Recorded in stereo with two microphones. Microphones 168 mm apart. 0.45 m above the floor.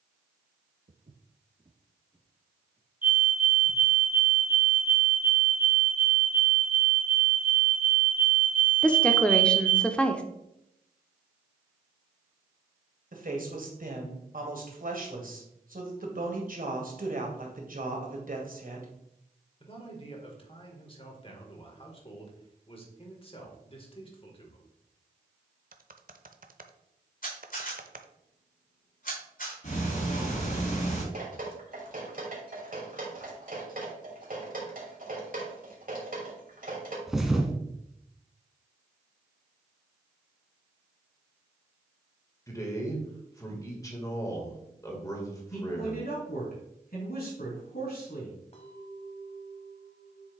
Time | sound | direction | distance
0.9 | footsteps | 70° right (ahead or behind) | 1.1 m
3.0 | a fire alarm | 10° right (ahead or behind) | 1.7 m
8.8 | a woman speaking | 5° left (ahead or behind) | 0.8 m
13.1 | a man speaking | 60° right (ahead or behind) | 1.9 m
19.6 | a man speaking | 35° left (ahead or behind) | 1.8 m
25.7 | typing on a keyboard | 65° right (ahead or behind) | 0.7 m
27.2 | a camera shutter | 65° left (ahead or behind) | 4.5 m
29.6 | ticking | 55° left (ahead or behind) | 4 m
31.1 | dripping | 60° right (ahead or behind) | 3 m
37.1 | a thud | 5° right (ahead or behind) | 1.1 m
42.5 | a man speaking | 20° left (ahead or behind) | 2 m
45.5 | a man speaking | 75° left (ahead or behind) | 4.5 m
48.5 | a clink | 40° left (ahead or behind) | 1.7 m